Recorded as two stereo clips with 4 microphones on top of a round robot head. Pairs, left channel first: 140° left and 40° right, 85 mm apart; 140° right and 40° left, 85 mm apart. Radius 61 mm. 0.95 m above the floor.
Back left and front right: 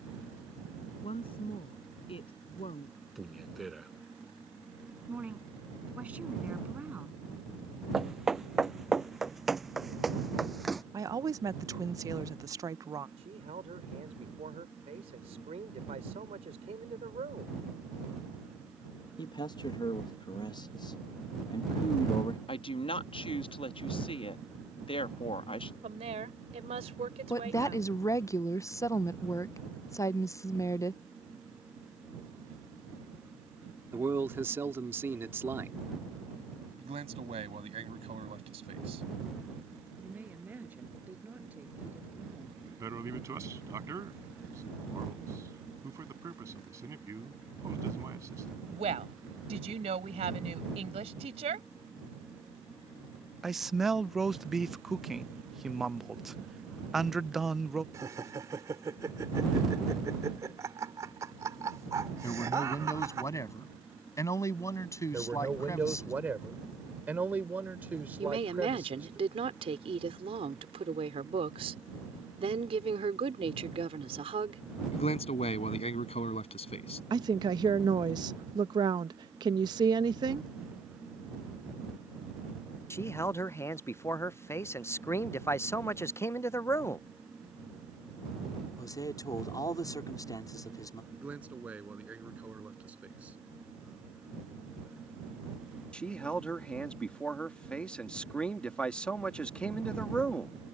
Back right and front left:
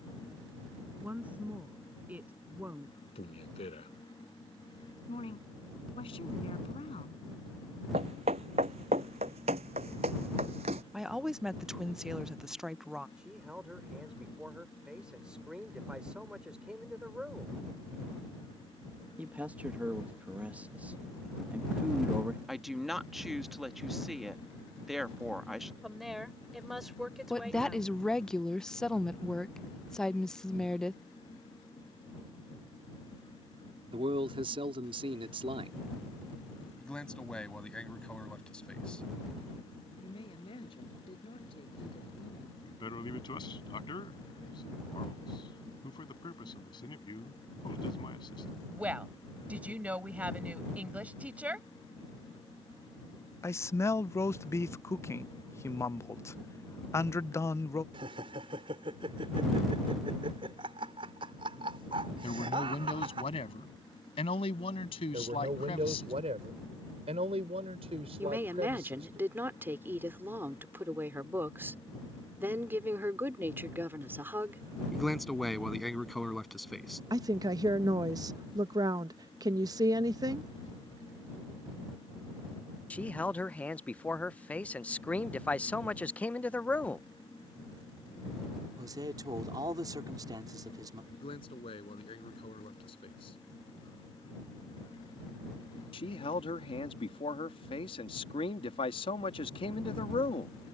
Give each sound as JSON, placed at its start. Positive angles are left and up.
{"t": 1.0, "sound": "a woman speaking", "azimuth_deg": 115}
{"t": 3.1, "sound": "a man speaking", "azimuth_deg": -130}
{"t": 5.1, "sound": "a woman speaking", "azimuth_deg": -115}
{"t": 7.9, "sound": "footsteps", "azimuth_deg": 45}
{"t": 10.9, "sound": "a woman speaking", "azimuth_deg": -40}
{"t": 13.2, "sound": "a man speaking", "azimuth_deg": -40}
{"t": 19.2, "sound": "a man speaking", "azimuth_deg": 115}
{"t": 22.5, "sound": "a woman speaking", "azimuth_deg": 130}
{"t": 25.8, "sound": "a woman speaking", "azimuth_deg": -45}
{"t": 27.3, "sound": "a woman speaking", "azimuth_deg": 145}
{"t": 33.9, "sound": "a man speaking", "azimuth_deg": 25}
{"t": 36.8, "sound": "a man speaking", "azimuth_deg": -60}
{"t": 40.0, "sound": "a woman speaking", "azimuth_deg": -115}
{"t": 42.6, "sound": "a man speaking", "azimuth_deg": -100}
{"t": 48.7, "sound": "a woman speaking", "azimuth_deg": -35}
{"t": 53.4, "sound": "a man speaking", "azimuth_deg": -125}
{"t": 57.9, "sound": "laughter", "azimuth_deg": 15}
{"t": 62.2, "sound": "a man speaking", "azimuth_deg": -160}
{"t": 65.1, "sound": "a man speaking", "azimuth_deg": 30}
{"t": 68.2, "sound": "a woman speaking", "azimuth_deg": -25}
{"t": 74.9, "sound": "a man speaking", "azimuth_deg": 130}
{"t": 77.1, "sound": "a woman speaking", "azimuth_deg": -5}
{"t": 82.9, "sound": "a man speaking", "azimuth_deg": 160}
{"t": 88.8, "sound": "a man speaking", "azimuth_deg": 90}
{"t": 91.1, "sound": "a man speaking", "azimuth_deg": -115}
{"t": 95.9, "sound": "a man speaking", "azimuth_deg": -145}